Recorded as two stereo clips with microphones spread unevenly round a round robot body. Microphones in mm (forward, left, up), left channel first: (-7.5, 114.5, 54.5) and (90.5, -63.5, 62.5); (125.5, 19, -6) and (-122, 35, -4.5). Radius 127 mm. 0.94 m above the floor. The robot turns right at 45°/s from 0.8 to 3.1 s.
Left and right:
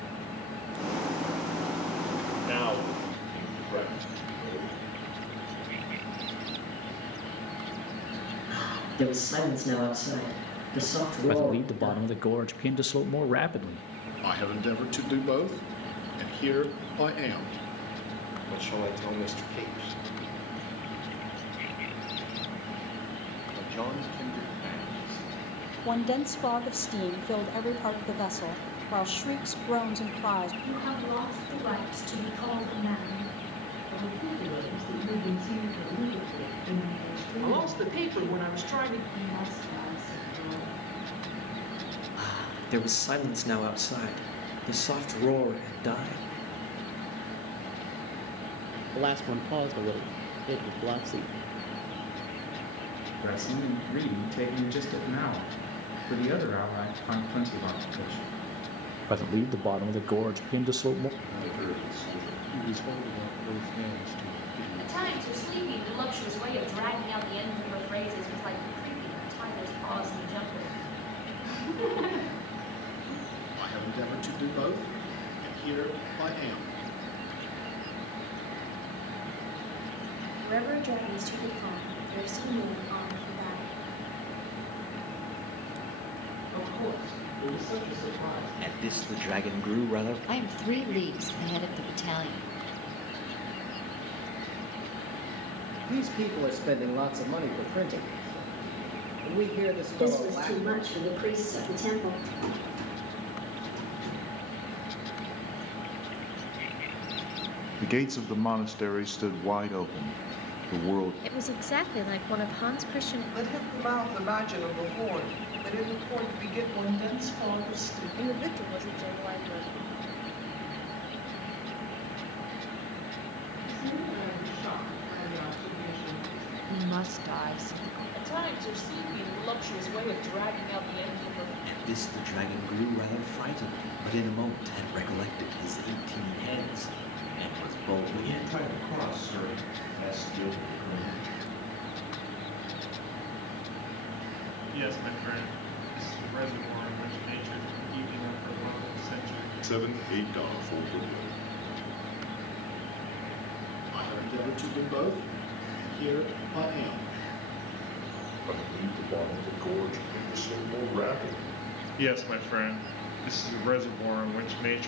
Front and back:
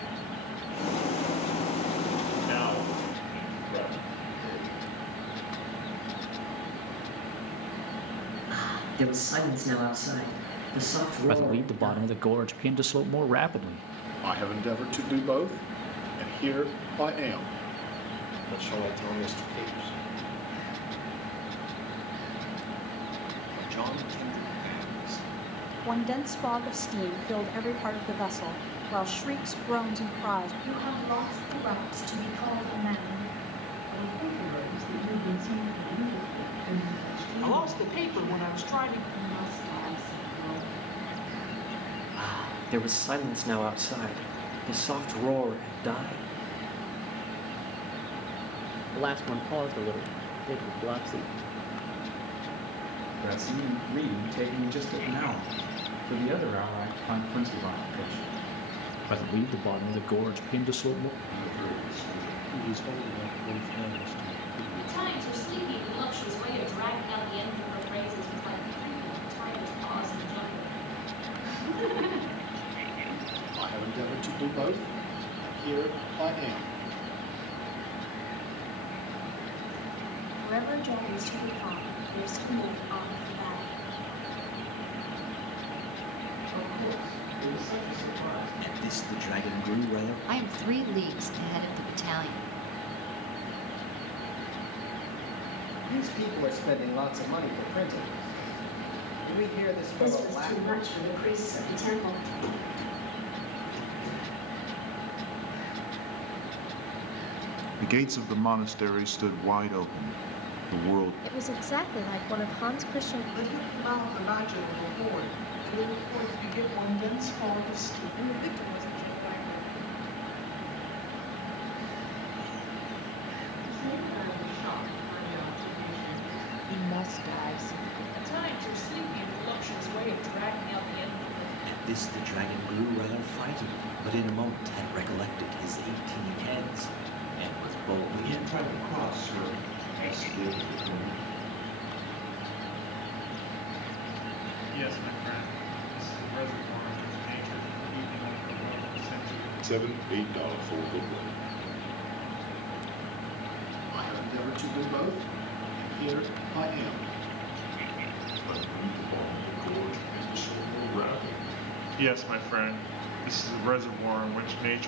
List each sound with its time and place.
2.4 s a man speaking: 20° left, 5 m; by 4.7 s 55° left, 5 m
8.5 s a man speaking: 160° left, 9.5 m
11.3 s a man speaking: 155° left, 0.6 m
14.2 s a man speaking: 95° left, 1.5 m
18.5 s a man speaking: 65° left, 3 m
23.6 s a man speaking: 160° right, 1.4 m
25.9 s a woman speaking: 80° left, 1.0 m
30.6 s a woman speaking: 160° left, 4 m
33.9 s a woman speaking: 175° left, 4 m
37.4 s a woman speaking: 25° right, 2 m
39.1 s a woman speaking: 160° left, 8.5 m
42.2 s a man speaking: 90° left, 1.5 m
49.0 s a woman speaking: 100° right, 0.5 m
53.2 s a man speaking: 130° left, 1.7 m
59.1 s a man speaking: 10° left, 0.8 m
61.2 s a man speaking: 5° left, 4.5 m
62.5 s a man speaking: 65° left, 1.4 m
64.8 s a woman speaking: 20° left, 9 m
71.4 s laughter: 155° left, 7.5 m
73.6 s a man speaking: 105° left, 2.5 m
80.4 s a woman speaking: 25° right, 2.5 m
86.5 s a man speaking: 155° left, 5.5 m
88.6 s a man speaking: 20° left, 1.4 m
90.3 s a woman speaking: 175° left, 1.1 m
95.9 s a man speaking: 15° right, 1.5 m
100.0 s a woman speaking: 5° right, 3 m
102.2 s a drawer: 50° right, 1.3 m
107.8 s a man speaking: 155° right, 0.7 m
111.2 s a woman speaking: 75° left, 0.8 m
113.3 s a woman speaking: 30° left, 4 m
116.7 s a woman speaking: 20° right, 3 m
118.2 s a woman speaking: 15° left, 1.9 m
123.7 s a woman speaking: 175° left, 7.5 m
126.7 s a woman speaking: 65° right, 0.8 m
128.1 s a woman speaking: 50° left, 3.5 m
131.7 s a man speaking: 140° left, 1.8 m
138.1 s a man speaking: 165° left, 6 m
144.7 s a man speaking: 60° right, 1.6 m
149.6 s a man speaking: 120° left, 1.8 m
153.9 s a man speaking: 150° left, 7 m
158.5 s a man speaking: 10° left, 5 m
162.0 s a man speaking: 160° left, 1.5 m